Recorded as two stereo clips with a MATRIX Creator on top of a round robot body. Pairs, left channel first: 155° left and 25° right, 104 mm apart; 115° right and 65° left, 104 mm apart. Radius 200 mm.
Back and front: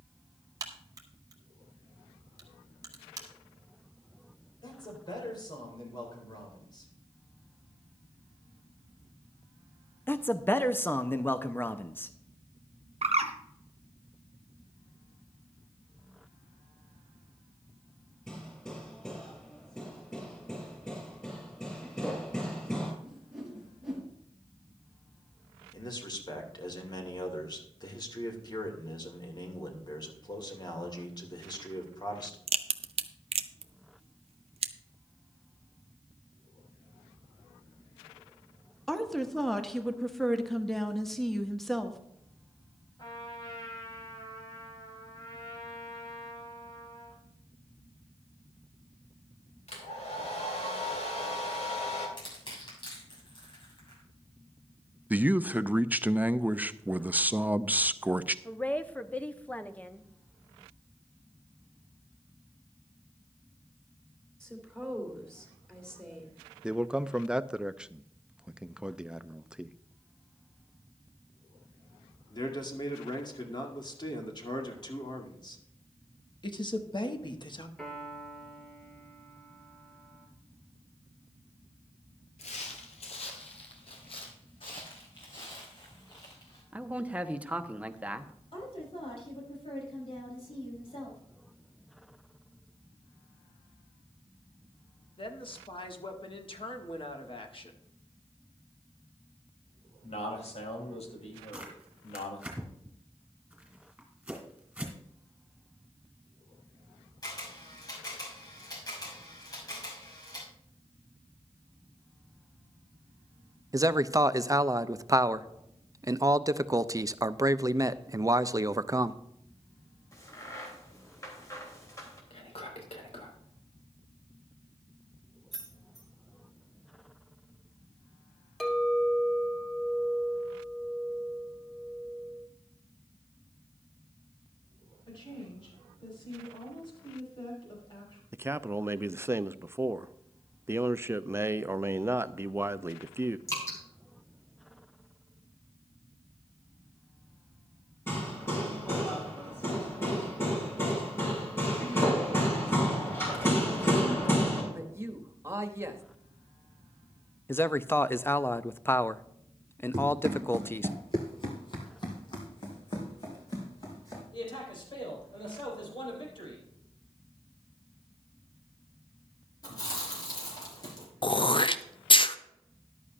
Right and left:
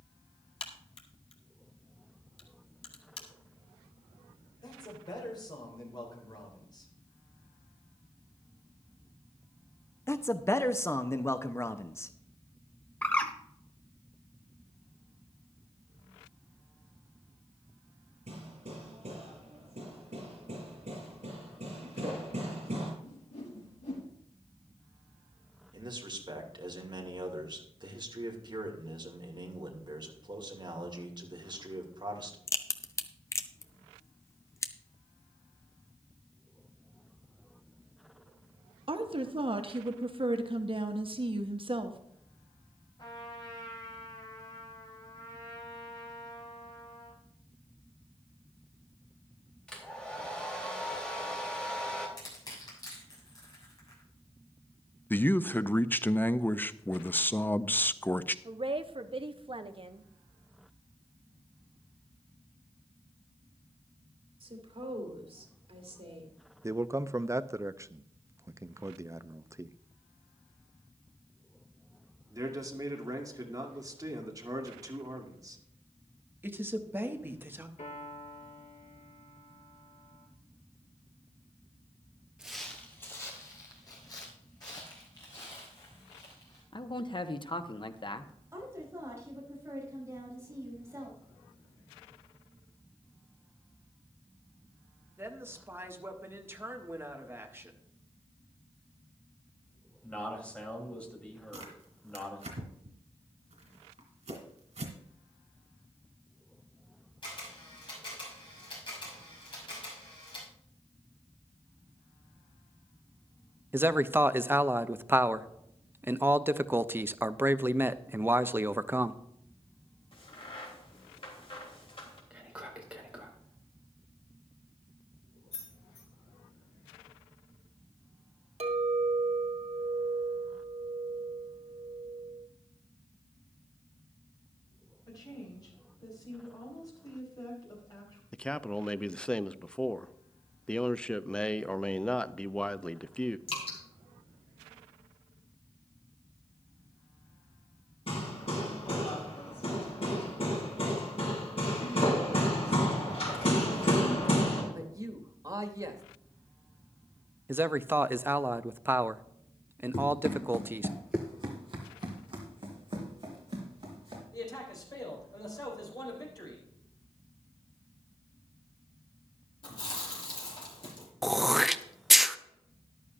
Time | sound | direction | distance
0.6 | a crack | 80° right | 1.0 m
4.6 | a man speaking | 160° right | 4.5 m
10.1 | a man speaking | 150° right | 0.9 m
13.0 | a bird | 40° right | 1.2 m
18.3 | hammering | 75° left | 7 m
23.0 | a whoosh | 110° right | 4 m
25.7 | a man speaking | 110° left | 2.5 m
32.5 | a crack | 50° right | 0.6 m
38.9 | a woman speaking | 70° left | 1.3 m
43.0 | a trumpet | 160° right | 5.5 m
49.7 | a hair dryer | 165° left | 3.5 m
52.2 | crushing | 165° right | 7 m
55.1 | a man speaking | 70° right | 0.7 m
58.5 | a woman speaking | 85° left | 1.0 m
64.4 | a woman speaking | 75° left | 3 m
66.6 | a man speaking | 50° left | 0.7 m
72.3 | a man speaking | 120° left | 2.5 m
76.4 | a man speaking | 135° left | 1.6 m
77.8 | a piano | 120° right | 3.5 m
82.4 | footsteps | 150° left | 0.8 m
86.7 | a man speaking | 95° right | 1.1 m
88.5 | a woman speaking | 135° left | 6 m
95.2 | a woman speaking | 135° left | 1.9 m
100.0 | a man speaking | 170° left | 3 m
101.5 | tearing paper | 60° left | 2.5 m
107.2 | a camera shutter | 150° right | 6.5 m
113.7 | a man speaking | 10° left | 0.7 m
120.1 | a crack | 145° right | 3 m
122.3 | whispering | 145° left | 4.5 m
125.5 | keys jangling | 110° right | 4 m
128.6 | a clink | 70° left | 1.7 m
135.1 | a woman speaking | 165° right | 6.5 m
138.3 | a man speaking | 45° right | 0.6 m
143.5 | dripping | 145° right | 3.5 m
148.1 | hammering | 135° right | 6 m
154.7 | a man speaking | 30° left | 1.6 m
157.5 | a man speaking | 115° left | 0.6 m
159.9 | running footsteps | 75° right | 1.8 m
164.3 | a man speaking | 165° right | 5 m
169.6 | chewing | 155° right | 5 m
171.2 | throat clearing | 155° left | 0.8 m